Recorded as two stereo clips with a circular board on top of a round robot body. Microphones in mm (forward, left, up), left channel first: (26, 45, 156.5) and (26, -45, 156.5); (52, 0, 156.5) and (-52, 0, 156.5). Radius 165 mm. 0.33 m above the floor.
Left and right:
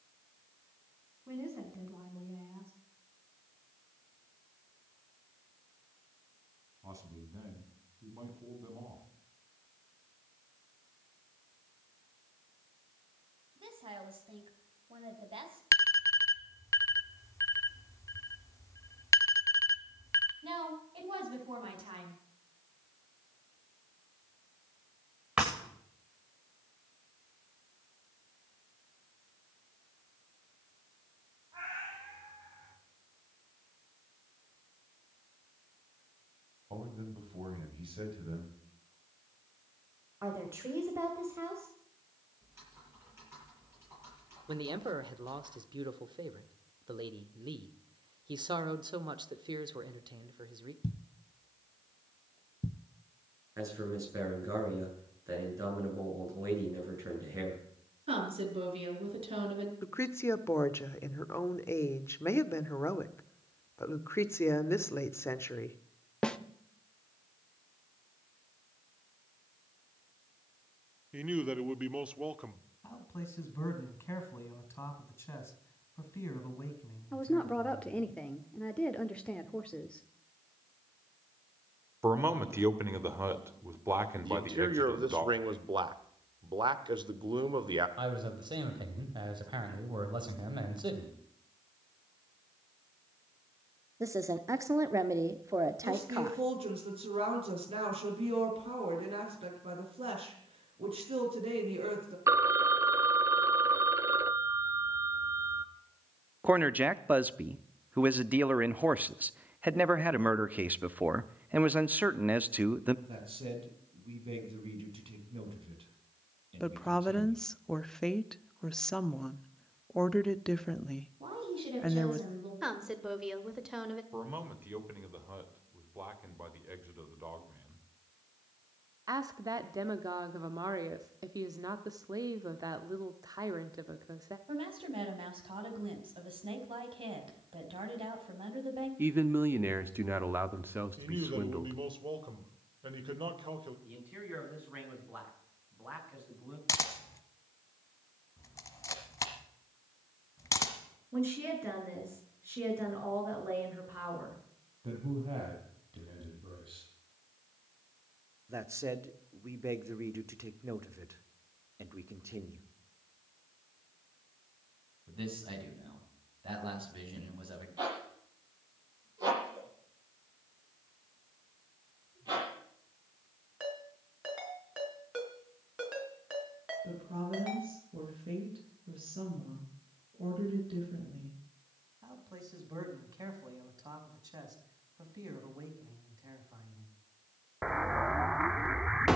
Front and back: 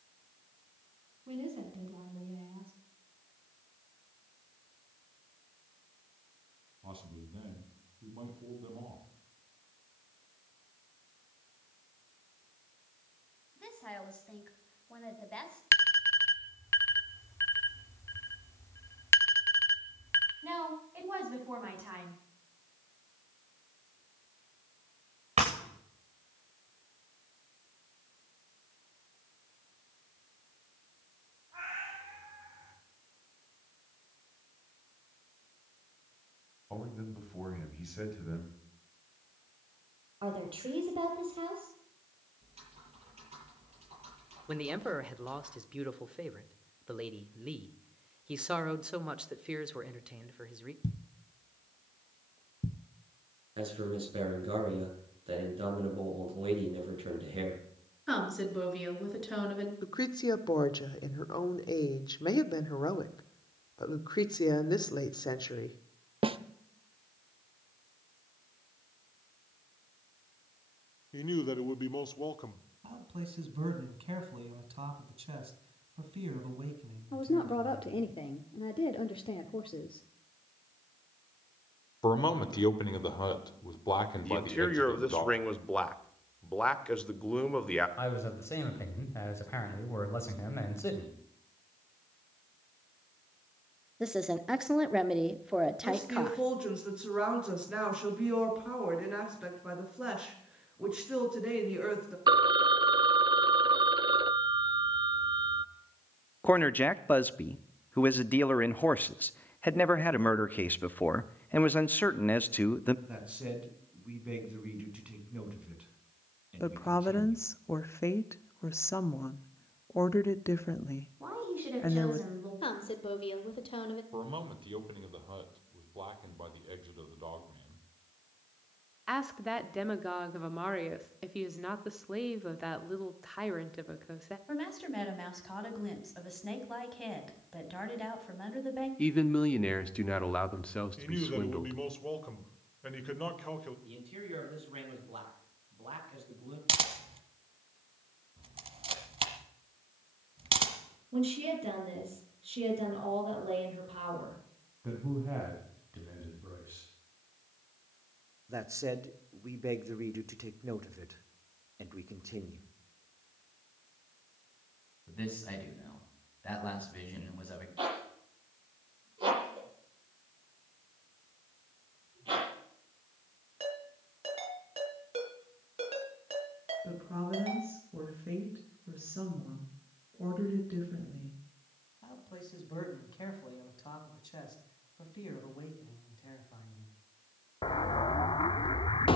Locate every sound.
1.3 s a woman speaking: 155° right, 5.5 m
6.8 s a man speaking: 145° right, 4.5 m
13.6 s a woman speaking: 80° right, 4 m
15.7 s an alarm: 50° left, 1.1 m
20.4 s a woman speaking: 110° right, 4.5 m
25.4 s breaking glass: 170° right, 9.5 m
31.5 s a cat meowing: 130° right, 8.5 m
36.7 s a man speaking: 90° right, 3.5 m
40.2 s a woman speaking: 150° right, 2 m
42.4 s typing on a keyboard: 155° right, 10 m
44.5 s a man speaking: 100° right, 1.4 m
50.8 s a thud: 50° left, 0.9 m
53.6 s a man speaking: 145° right, 7.5 m
58.1 s a woman speaking: 90° right, 5.5 m
59.8 s a woman speaking: 35° left, 1.3 m
66.2 s a snare drum: 170° left, 0.9 m
71.1 s a man speaking: 15° right, 1.1 m
72.8 s a man speaking: 155° left, 4 m
77.1 s a woman speaking: 15° left, 1.3 m
82.0 s a man speaking: 35° right, 1.9 m
84.2 s a man speaking: 80° right, 1.4 m
88.0 s a man speaking: 65° right, 3 m
94.0 s a woman speaking: 100° right, 1.1 m
95.8 s a woman speaking: 100° right, 6 m
102.3 s a phone ringing: 145° right, 0.7 m
106.4 s a man speaking: 45° right, 0.8 m
113.0 s a man speaking: 100° right, 4 m
116.6 s a woman speaking: 15° left, 0.8 m
121.2 s a woman speaking: 110° right, 5 m
122.6 s a woman speaking: 10° right, 1.7 m
124.1 s a man speaking: 155° right, 2.5 m
129.1 s a woman speaking: 95° right, 1.1 m
134.5 s a woman speaking: 90° right, 4.5 m
139.0 s a man speaking: 65° right, 1.1 m
141.0 s a man speaking: 80° right, 2.5 m
143.8 s a man speaking: 165° right, 6 m
146.7 s a camera shutter: 145° left, 1.3 m
151.1 s a woman speaking: 155° right, 6 m
154.8 s a man speaking: 115° right, 3.5 m
158.5 s a man speaking: 135° right, 1.4 m
165.1 s a man speaking: 75° right, 4 m
167.8 s a zipper: 135° right, 8.5 m
173.6 s a ringtone: 170° right, 5 m
176.8 s a woman speaking: 110° right, 8 m
182.0 s a man speaking: 45° right, 5 m
187.6 s an explosion: 5° right, 0.8 m